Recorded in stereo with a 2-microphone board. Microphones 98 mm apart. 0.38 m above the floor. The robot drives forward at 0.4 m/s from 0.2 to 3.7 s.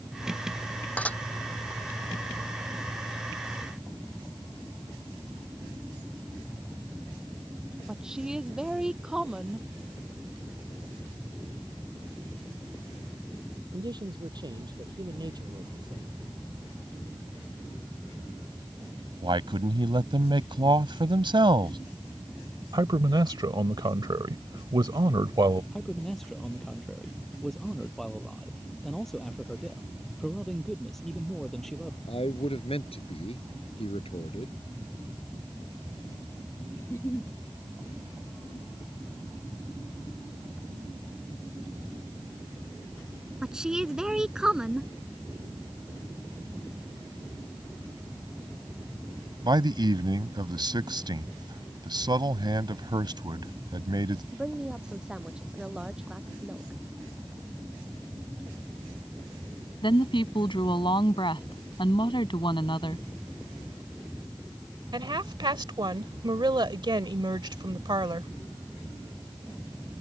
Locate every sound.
1.0 s dishes clattering: 15° left (ahead or behind)
7.9 s a woman speaking: 5° right (ahead or behind)
13.7 s a man speaking: 45° right (ahead or behind)
19.2 s a man speaking: 55° right (ahead or behind)
22.7 s a man speaking: 50° right (ahead or behind)
25.7 s a man speaking: 5° left (ahead or behind)
32.1 s a man speaking: 75° left (ahead or behind)
36.8 s a giggle: 30° left (ahead or behind)
43.4 s a woman speaking: 5° right (ahead or behind)
49.4 s a man speaking: 50° right (ahead or behind)
54.3 s a woman speaking: 10° right (ahead or behind)
59.8 s a woman speaking: 55° left (ahead or behind)
64.9 s a woman speaking: 50° right (ahead or behind)